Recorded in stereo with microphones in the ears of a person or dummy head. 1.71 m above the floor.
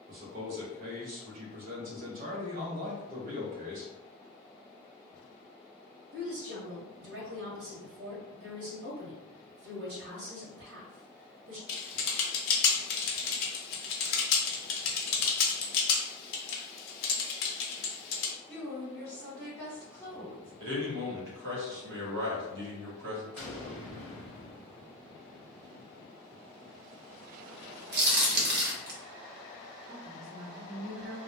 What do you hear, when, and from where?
0.1 s a man speaking: 45° right (ahead or behind), 0.7 m
6.1 s a woman speaking: 55° right (ahead or behind), 1.1 m
11.7 s typing on a keyboard: 65° left (ahead or behind), 0.6 m
18.5 s a woman speaking: centre (ahead or behind), 1.0 m
20.6 s a man speaking: 70° right (ahead or behind), 1.0 m
23.4 s an explosion: 10° right (ahead or behind), 1.7 m
27.9 s a crack: 55° right (ahead or behind), 0.8 m
29.9 s a woman speaking: 50° right (ahead or behind), 0.7 m